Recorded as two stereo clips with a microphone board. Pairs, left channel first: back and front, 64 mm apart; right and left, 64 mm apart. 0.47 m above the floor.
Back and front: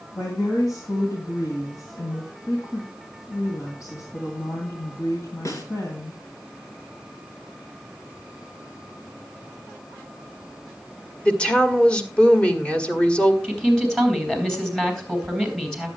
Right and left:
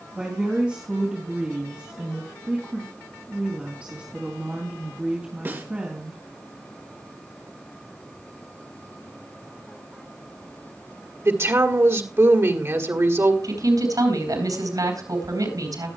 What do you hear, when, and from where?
0.1 s a woman speaking: 160° left, 3 m
5.5 s a snare drum: 145° left, 3 m
11.2 s a woman speaking: 115° left, 1.7 m
13.4 s a woman speaking: 100° left, 4 m